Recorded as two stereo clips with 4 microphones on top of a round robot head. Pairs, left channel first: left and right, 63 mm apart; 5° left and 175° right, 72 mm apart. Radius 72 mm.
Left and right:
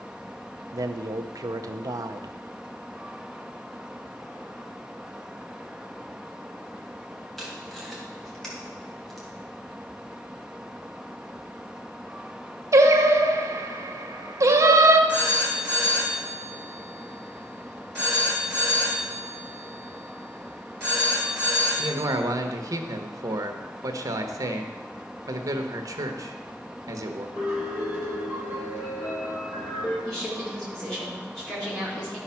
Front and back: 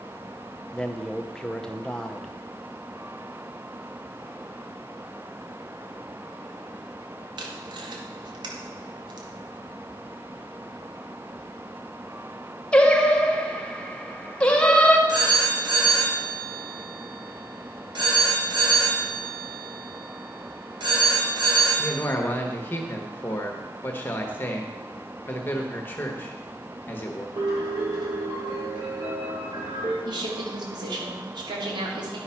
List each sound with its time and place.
0.7 s a man speaking: 75° right, 0.7 m
7.4 s tape being pulled: 175° left, 1.5 m
12.7 s singing: 70° right, 0.9 m
15.1 s a phone ringing: 175° left, 3.5 m
21.8 s a man speaking: 60° right, 1.2 m
27.4 s a piano: 155° left, 4.5 m
30.1 s a woman speaking: 170° left, 3 m